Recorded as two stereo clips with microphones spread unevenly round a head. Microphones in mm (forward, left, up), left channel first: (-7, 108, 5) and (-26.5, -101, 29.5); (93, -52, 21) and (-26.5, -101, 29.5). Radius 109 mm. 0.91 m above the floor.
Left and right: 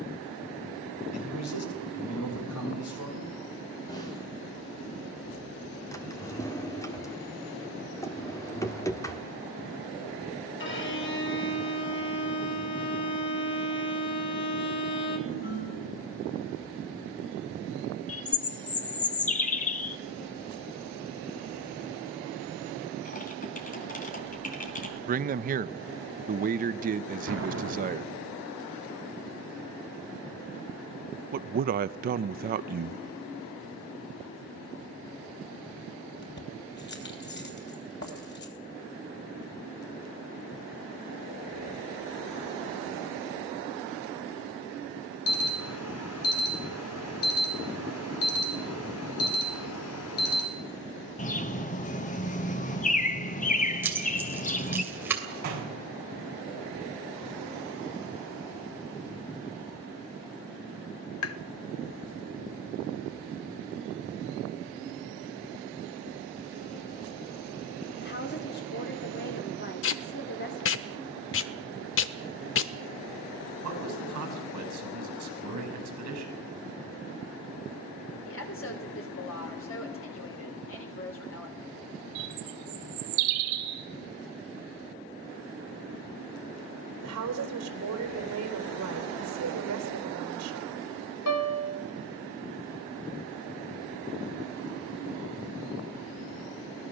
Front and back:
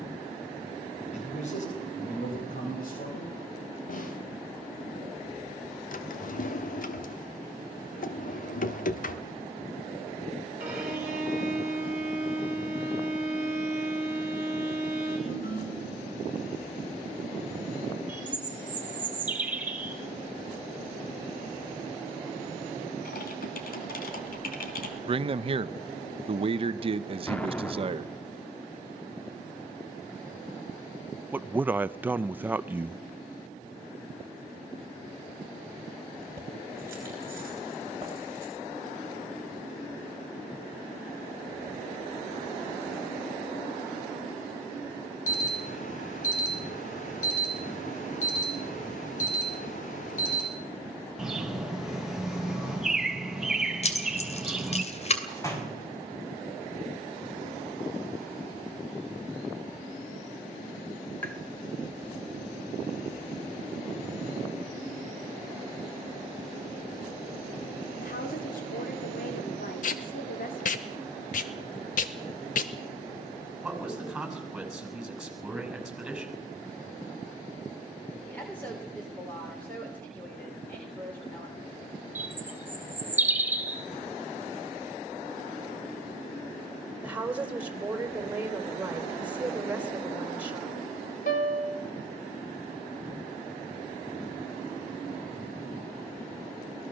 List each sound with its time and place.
1.1 s a man speaking: 80° left, 3.5 m; by 3.3 s 60° left, 5.5 m
3.9 s a snare drum: 10° left, 3 m
5.9 s a drawer: 10° left, 1.3 m
10.6 s a violin: 120° left, 4 m
15.3 s a ringtone: 35° left, 4 m
18.1 s a bird: 130° left, 0.8 m
23.1 s typing on a keyboard: 30° left, 2.5 m
25.1 s a man speaking: 135° right, 0.8 m
27.3 s an explosion: 60° right, 1.3 m
31.3 s a man speaking: 85° right, 0.6 m
36.2 s keys jangling: 125° left, 3.5 m
45.3 s an alarm: 70° left, 2.5 m
51.2 s a bird: 115° left, 1.2 m
53.8 s keys jangling: 15° right, 2.5 m
55.3 s a door slam: 45° right, 6 m
61.2 s tapping: 105° left, 0.8 m
68.0 s a woman speaking: 45° left, 2.5 m
69.8 s tape being pulled: 55° left, 0.9 m
73.6 s a man speaking: 70° right, 8.5 m
78.2 s a woman speaking: 105° left, 4 m
82.2 s a bird: 80° right, 2.5 m
87.0 s a woman speaking: 80° right, 4 m
91.3 s a piano: 70° left, 1.9 m